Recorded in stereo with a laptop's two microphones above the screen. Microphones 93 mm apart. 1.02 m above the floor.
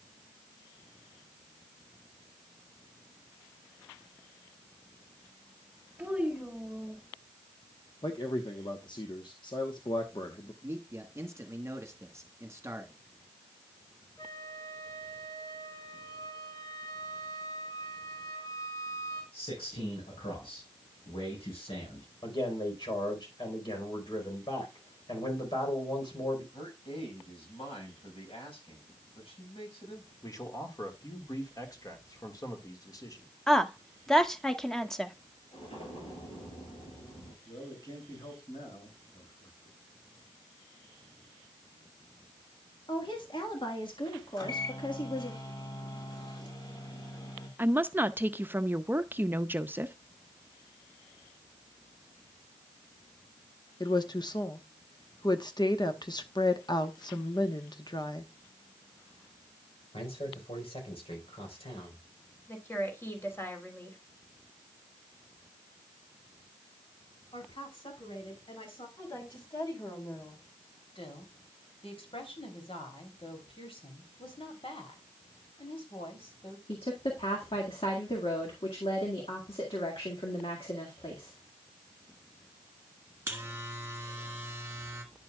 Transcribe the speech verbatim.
Like everything about the Cedars, Silas Blackburn had... Lethea instantly noticed this and started. Sixteen across. Way to stand. Again they charged, and again were driven back. And when the battle once more... Her aid is mine for the asking, but she makes it in. We shall offer a few brief extracts from some of these decisions. Ah, that I can answer. Well, it can't be helped now. Oh, his alibi is good, of course, because he was a... I must not take you from your work, you know, Joseph. It was Toussaint, who had stayed up to spread out some linen to dry. Transfer to forty-second Street, cross town. The curate heaved a sigh of relief. Our paths separated, and I saw I'd like to study her a little. Still, the expression of his eye, though piercing, was not bad, and his voice, though... He took the path by the side of the road, which led in the opposite direction from the Maxineff place.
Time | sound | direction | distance
6.0 | a child speaking | 15° right (ahead or behind) | 4 m
8.0 | a man speaking | 50° left (ahead or behind) | 1.0 m
10.6 | a man speaking | 30° right (ahead or behind) | 1.3 m
14.2 | a flute | 45° left (ahead or behind) | 5 m
19.3 | a man speaking | 80° left | 5 m
22.2 | a man speaking | 55° left (ahead or behind) | 4.5 m
26.5 | a man speaking | 85° left | 5.5 m
30.2 | a man speaking | 40° left (ahead or behind) | 1.7 m
33.5 | a woman speaking | 5° left (ahead or behind) | 1.3 m
35.5 | an explosion | 85° left | 8 m
37.5 | a man speaking | 45° left (ahead or behind) | 6 m
42.9 | a woman speaking | 60° left (ahead or behind) | 1.6 m
44.4 | a microwave | 50° left (ahead or behind) | 2.5 m
47.6 | a woman speaking | 25° right (ahead or behind) | 0.6 m
53.8 | a woman speaking | 50° left (ahead or behind) | 1.1 m
59.9 | a man speaking | 80° left | 4 m
62.5 | a woman speaking | 25° left (ahead or behind) | 3.5 m
67.3 | a woman speaking | 70° left (ahead or behind) | 6 m
69.0 | a woman speaking | 55° left (ahead or behind) | 2.5 m
71.0 | a woman speaking | 75° left (ahead or behind) | 3 m
76.7 | a woman speaking | 80° left | 1.9 m
83.3 | a buzzer | 25° right (ahead or behind) | 1.5 m